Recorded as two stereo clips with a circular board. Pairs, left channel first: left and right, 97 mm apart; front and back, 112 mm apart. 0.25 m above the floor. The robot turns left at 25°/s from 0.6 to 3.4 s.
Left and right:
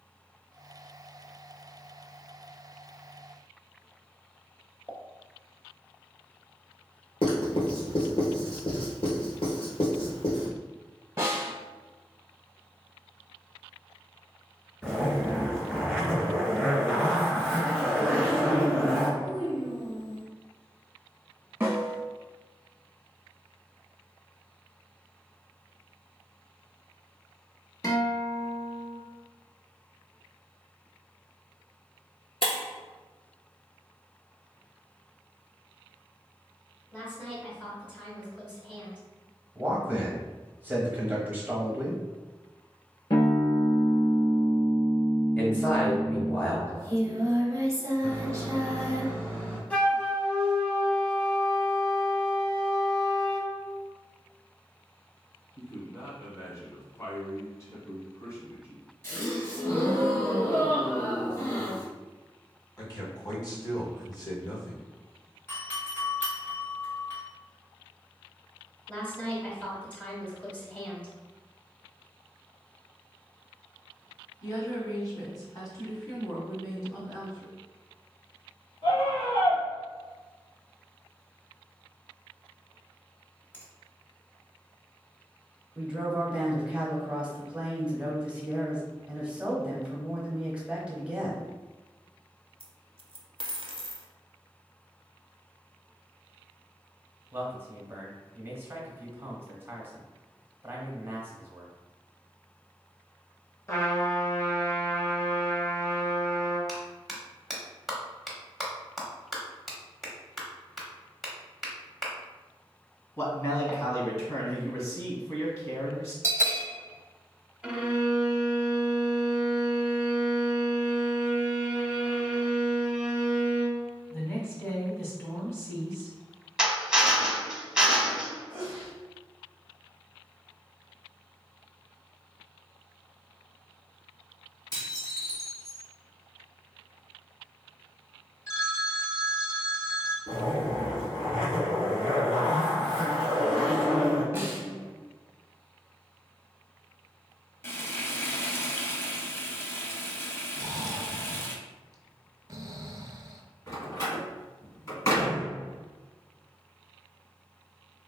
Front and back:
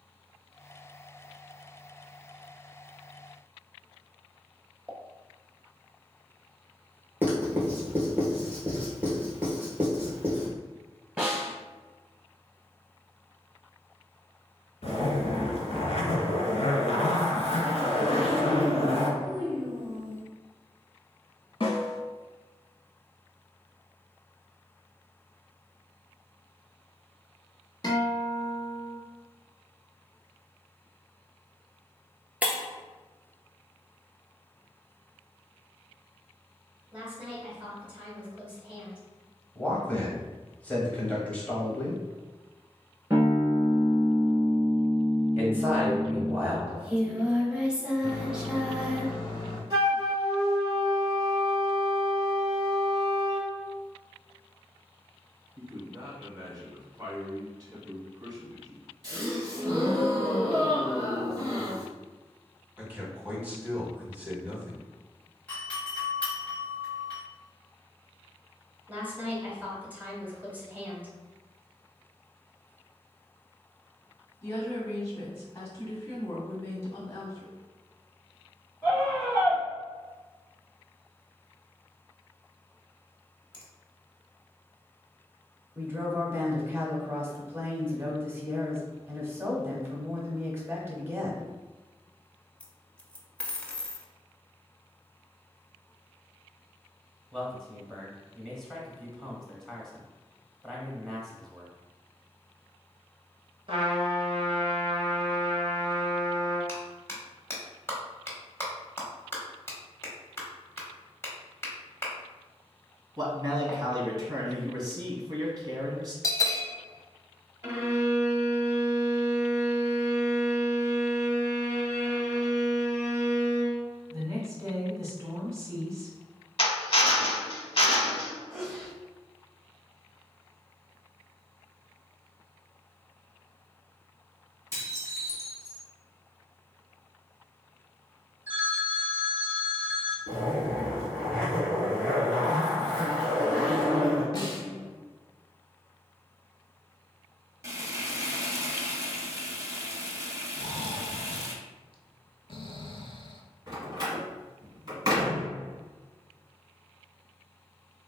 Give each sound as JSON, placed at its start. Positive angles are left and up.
{"t": 4.9, "sound": "a pop", "azimuth_deg": 115, "distance_m": 0.6}
{"t": 7.2, "sound": "writing", "azimuth_deg": 110, "distance_m": 1.3}
{"t": 11.2, "sound": "a snare drum", "azimuth_deg": -110, "distance_m": 1.1}
{"t": 14.8, "sound": "a zipper", "azimuth_deg": 10, "distance_m": 1.3}
{"t": 19.2, "sound": "a child speaking", "azimuth_deg": 100, "distance_m": 1.1}
{"t": 21.6, "sound": "a snare drum", "azimuth_deg": -20, "distance_m": 1.0}
{"t": 27.8, "sound": "a guitar", "azimuth_deg": 40, "distance_m": 0.9}
{"t": 32.4, "sound": "breaking glass", "azimuth_deg": 105, "distance_m": 1.0}
{"t": 36.9, "sound": "a woman speaking", "azimuth_deg": 125, "distance_m": 1.3}
{"t": 39.5, "sound": "a man speaking", "azimuth_deg": -55, "distance_m": 1.0}
{"t": 43.1, "sound": "a guitar", "azimuth_deg": 115, "distance_m": 1.4}
{"t": 45.4, "sound": "a man speaking", "azimuth_deg": 135, "distance_m": 1.2}
{"t": 46.7, "sound": "singing", "azimuth_deg": -105, "distance_m": 0.7}
{"t": 48.0, "sound": "a microwave", "azimuth_deg": 20, "distance_m": 1.5}
{"t": 49.7, "sound": "a flute", "azimuth_deg": 160, "distance_m": 1.0}
{"t": 55.6, "sound": "a man speaking", "azimuth_deg": 140, "distance_m": 1.5}
{"t": 59.0, "sound": "a gasp", "azimuth_deg": 135, "distance_m": 1.9}
{"t": 62.8, "sound": "a man speaking", "azimuth_deg": 110, "distance_m": 1.4}
{"t": 65.5, "sound": "a doorbell", "azimuth_deg": 65, "distance_m": 1.9}
{"t": 68.9, "sound": "a woman speaking", "azimuth_deg": 140, "distance_m": 1.1}
{"t": 74.4, "sound": "a woman speaking", "azimuth_deg": 55, "distance_m": 2.0}
{"t": 78.8, "sound": "a scream", "azimuth_deg": 85, "distance_m": 1.9}
{"t": 83.5, "sound": "a finger snap", "azimuth_deg": 20, "distance_m": 1.2}
{"t": 85.8, "sound": "a woman speaking", "azimuth_deg": -150, "distance_m": 1.0}
{"t": 92.6, "sound": "a dropped coin", "azimuth_deg": -80, "distance_m": 0.6}
{"t": 97.3, "sound": "a man speaking", "azimuth_deg": -80, "distance_m": 1.0}
{"t": 103.7, "sound": "a trumpet", "azimuth_deg": 145, "distance_m": 0.9}
{"t": 106.7, "sound": "a clap", "azimuth_deg": -5, "distance_m": 0.9}
{"t": 113.2, "sound": "a man speaking", "azimuth_deg": 135, "distance_m": 1.4}
{"t": 116.2, "sound": "a bell", "azimuth_deg": -35, "distance_m": 0.8}
{"t": 117.6, "sound": "a violin", "azimuth_deg": -160, "distance_m": 0.7}
{"t": 124.1, "sound": "a woman speaking", "azimuth_deg": 135, "distance_m": 1.4}
{"t": 126.6, "sound": "a drill", "azimuth_deg": -10, "distance_m": 0.6}
{"t": 128.5, "sound": "a sneeze", "azimuth_deg": -110, "distance_m": 1.2}
{"t": 134.7, "sound": "dishes clattering", "azimuth_deg": 125, "distance_m": 1.2}
{"t": 138.5, "sound": "a phone ringing", "azimuth_deg": 120, "distance_m": 0.7}
{"t": 140.3, "sound": "a zipper", "azimuth_deg": 80, "distance_m": 1.8}
{"t": 144.3, "sound": "a snare drum", "azimuth_deg": -30, "distance_m": 0.6}
{"t": 147.6, "sound": "frying", "azimuth_deg": 140, "distance_m": 0.5}
{"t": 150.6, "sound": "snoring", "azimuth_deg": -35, "distance_m": 0.5}
{"t": 153.7, "sound": "a door slam", "azimuth_deg": 135, "distance_m": 1.6}